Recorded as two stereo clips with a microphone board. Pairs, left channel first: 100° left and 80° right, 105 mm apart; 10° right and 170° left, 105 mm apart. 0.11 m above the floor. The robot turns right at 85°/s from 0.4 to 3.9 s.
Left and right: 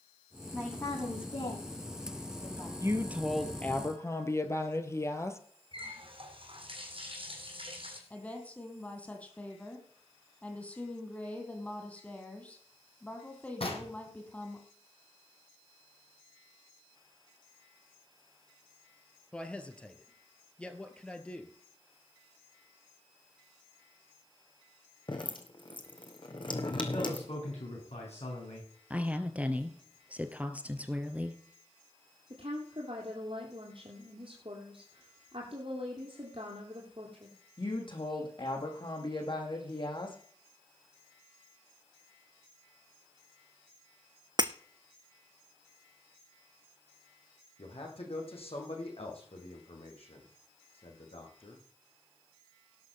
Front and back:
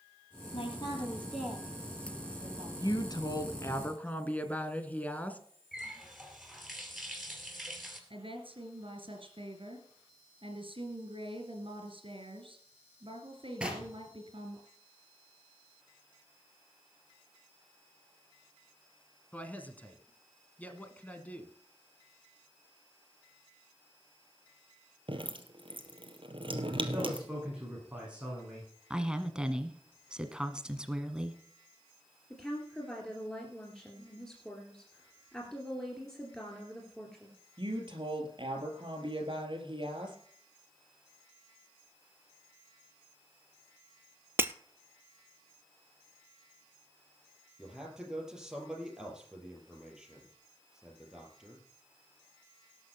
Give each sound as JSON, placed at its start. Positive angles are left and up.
{"t": 0.5, "sound": "a man speaking", "azimuth_deg": 5, "distance_m": 5.0}
{"t": 2.8, "sound": "a woman speaking", "azimuth_deg": -40, "distance_m": 1.3}
{"t": 5.7, "sound": "a running tap", "azimuth_deg": -100, "distance_m": 2.5}
{"t": 8.1, "sound": "a woman speaking", "azimuth_deg": 175, "distance_m": 2.5}
{"t": 13.6, "sound": "knocking", "azimuth_deg": 90, "distance_m": 2.5}
{"t": 19.3, "sound": "a man speaking", "azimuth_deg": 35, "distance_m": 1.3}
{"t": 25.1, "sound": "dripping", "azimuth_deg": 140, "distance_m": 1.4}
{"t": 26.9, "sound": "a man speaking", "azimuth_deg": 90, "distance_m": 8.5}
{"t": 28.9, "sound": "a woman speaking", "azimuth_deg": -125, "distance_m": 1.1}
{"t": 32.3, "sound": "a woman speaking", "azimuth_deg": -95, "distance_m": 2.5}
{"t": 37.6, "sound": "a woman speaking", "azimuth_deg": 135, "distance_m": 3.0}
{"t": 44.4, "sound": "breaking glass", "azimuth_deg": -120, "distance_m": 0.5}
{"t": 47.6, "sound": "a man speaking", "azimuth_deg": 85, "distance_m": 3.5}